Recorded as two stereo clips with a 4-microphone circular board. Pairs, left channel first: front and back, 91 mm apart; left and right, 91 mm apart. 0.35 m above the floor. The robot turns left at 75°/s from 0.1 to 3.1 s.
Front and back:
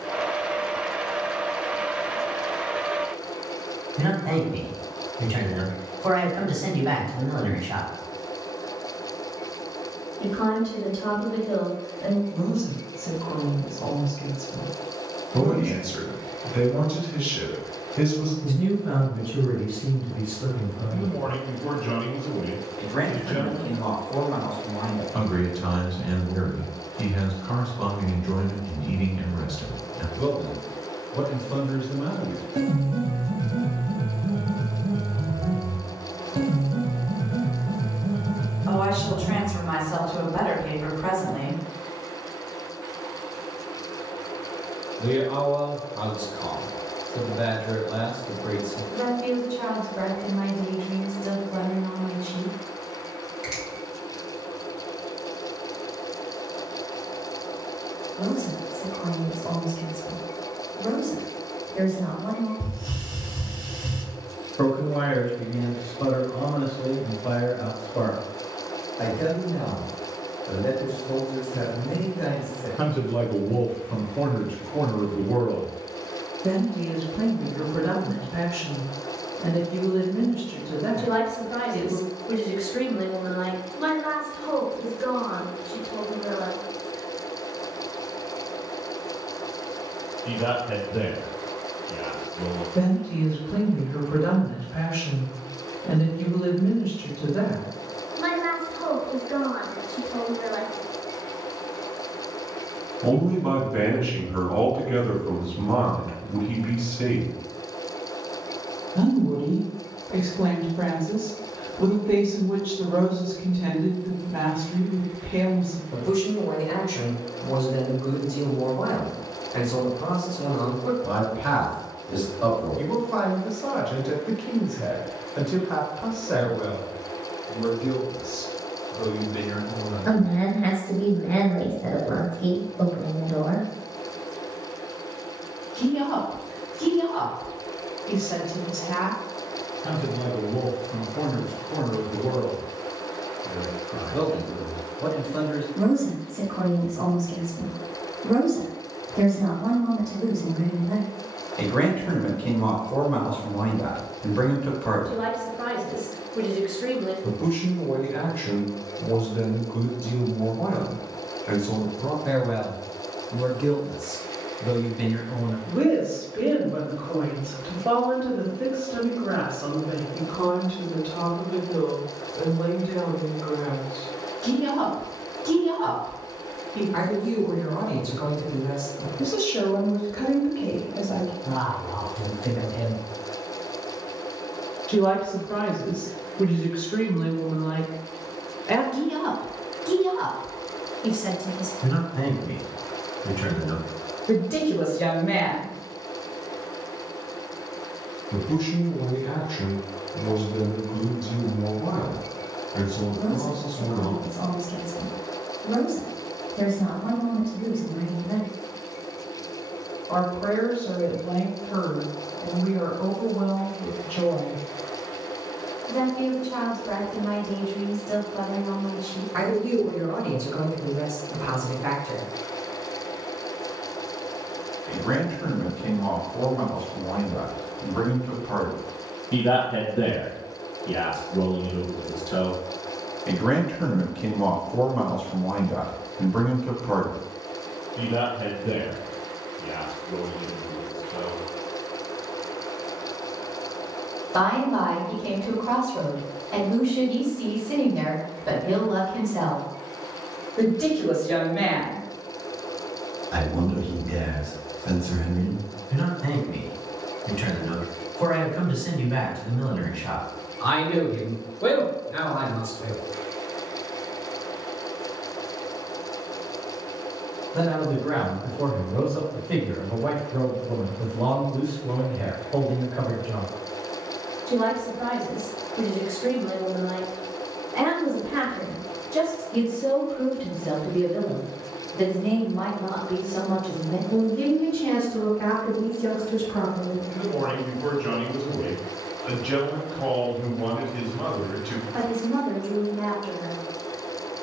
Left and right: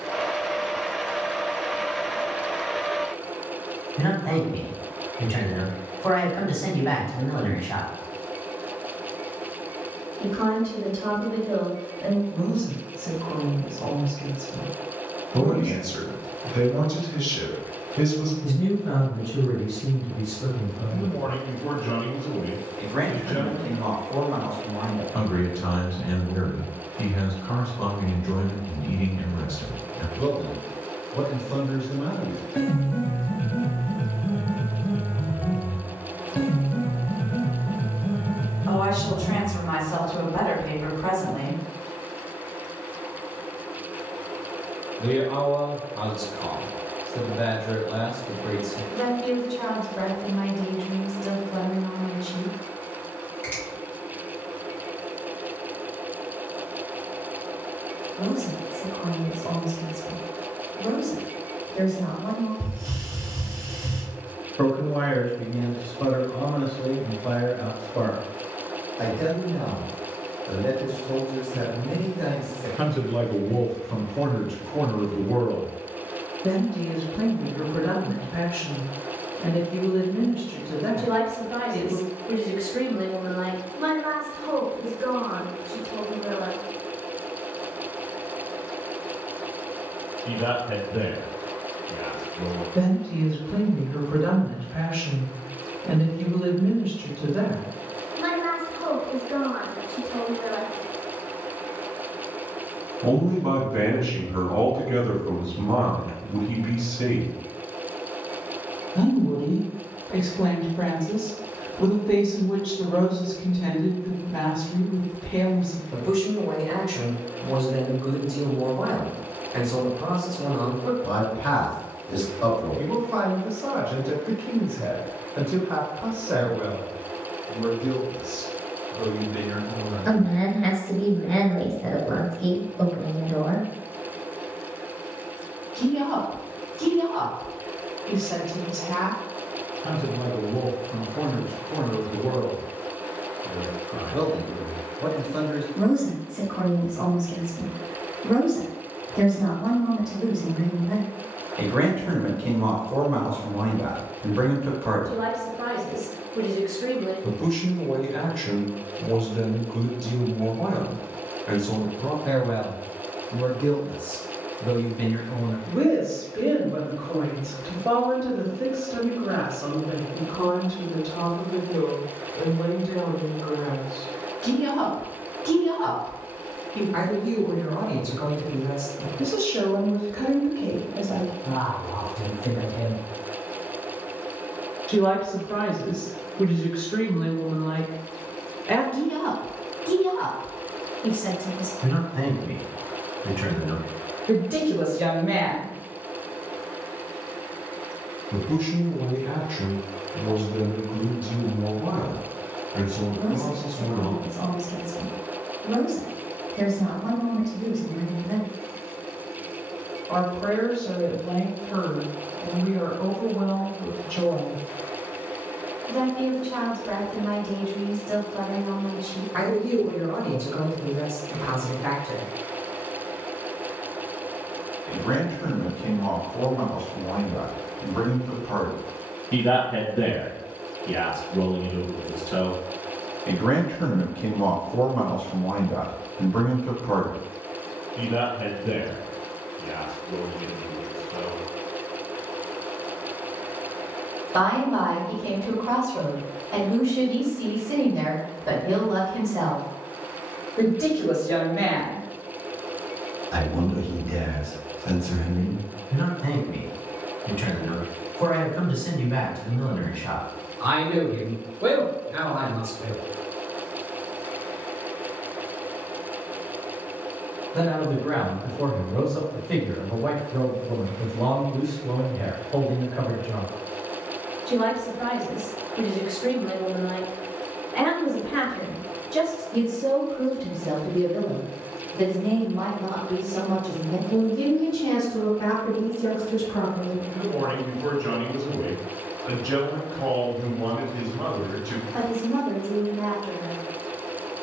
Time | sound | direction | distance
4.0 | a man speaking | 150° left | 2.0 m
10.2 | a woman speaking | 35° right | 1.5 m
12.3 | a woman speaking | 35° left | 1.6 m
15.3 | a man speaking | 110° right | 1.7 m
18.4 | a man speaking | 125° left | 1.9 m
20.9 | a man speaking | 55° left | 0.9 m
22.8 | a man speaking | 35° right | 1.4 m
25.1 | a man speaking | 95° left | 1.2 m
30.2 | a man speaking | straight ahead | 1.3 m
32.5 | a piano | 165° left | 0.5 m
38.7 | a woman speaking | 85° left | 1.6 m
45.0 | a man speaking | 165° left | 0.8 m
48.9 | a woman speaking | 175° left | 1.0 m
53.4 | a finger snap | 105° left | 1.3 m
58.1 | a woman speaking | 70° left | 1.8 m
62.6 | a hiss | 40° right | 1.4 m
64.6 | a man speaking | 35° left | 1.1 m
69.0 | a man speaking | 40° right | 1.3 m
72.8 | a man speaking | 10° left | 0.8 m
76.4 | a woman speaking | 145° right | 1.4 m
81.0 | a woman speaking | 35° right | 1.8 m
83.8 | a woman speaking | 100° right | 0.9 m
90.2 | a man speaking | 95° right | 1.0 m
92.8 | a woman speaking | 30° right | 1.3 m
98.2 | a woman speaking | 80° right | 1.6 m
103.0 | a man speaking | 115° right | 1.4 m
109.0 | a woman speaking | 145° left | 1.3 m
115.9 | a man speaking | 10° right | 1.7 m
121.0 | a man speaking | 125° left | 1.6 m
122.8 | a man speaking | 85° right | 0.8 m
126.3 | a man speaking | 10° right | 1.5 m
130.1 | a woman speaking | 15° left | 1.0 m
135.8 | a woman speaking | 5° right | 1.7 m
139.8 | a man speaking | 30° left | 1.3 m
144.1 | a man speaking | 25° right | 0.8 m
145.8 | a woman speaking | 165° right | 1.1 m
151.6 | a man speaking | 50° right | 0.9 m
155.1 | a woman speaking | 105° right | 1.1 m
157.2 | a man speaking | 15° left | 0.9 m
162.2 | a man speaking | 110° left | 0.9 m
165.7 | a woman speaking | 130° right | 1.1 m
170.1 | a woman speaking | 65° left | 1.2 m
174.4 | a woman speaking | 165° left | 1.9 m
176.9 | a man speaking | 40° right | 1.9 m
179.2 | a woman speaking | 45° right | 1.2 m
181.4 | a man speaking | 85° left | 1.9 m
184.9 | a woman speaking | 40° left | 0.8 m
188.9 | a woman speaking | 120° left | 0.8 m
191.8 | a man speaking | 25° right | 2.0 m
194.3 | a woman speaking | 40° right | 0.9 m
198.3 | a man speaking | 25° right | 2.0 m
203.2 | a woman speaking | 45° right | 1.8 m
210.1 | a woman speaking | 25° left | 1.4 m
215.9 | a woman speaking | 20° right | 1.9 m
219.3 | a man speaking | 140° right | 1.2 m
224.9 | a man speaking | 60° left | 1.9 m
229.3 | a man speaking | 25° left | 1.4 m
233.3 | a man speaking | 100° left | 0.9 m
238.0 | a man speaking | 20° right | 1.9 m
244.3 | a woman speaking | 125° right | 1.5 m
250.6 | a woman speaking | 80° left | 1.5 m
253.3 | a man speaking | 130° right | 1.8 m
255.9 | a man speaking | 55° left | 1.5 m
260.6 | a man speaking | 45° right | 1.1 m
267.5 | a man speaking | 175° left | 1.3 m
274.5 | a woman speaking | 165° right | 1.3 m
279.5 | a woman speaking | 70° right | 1.2 m
284.1 | a woman speaking | 65° left | 1.9 m
287.1 | a man speaking | 95° right | 1.9 m
291.9 | a woman speaking | 130° right | 1.3 m